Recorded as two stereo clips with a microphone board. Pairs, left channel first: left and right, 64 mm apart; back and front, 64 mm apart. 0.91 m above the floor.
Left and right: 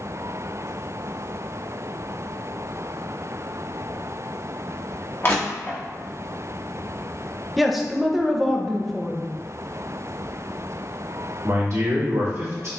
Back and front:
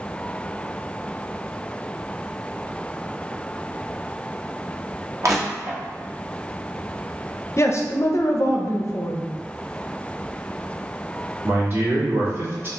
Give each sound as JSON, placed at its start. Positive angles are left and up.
{"t": 5.2, "sound": "crushing", "azimuth_deg": 40, "distance_m": 1.0}
{"t": 7.6, "sound": "a man speaking", "azimuth_deg": 180, "distance_m": 0.5}
{"t": 11.4, "sound": "a man speaking", "azimuth_deg": -55, "distance_m": 1.3}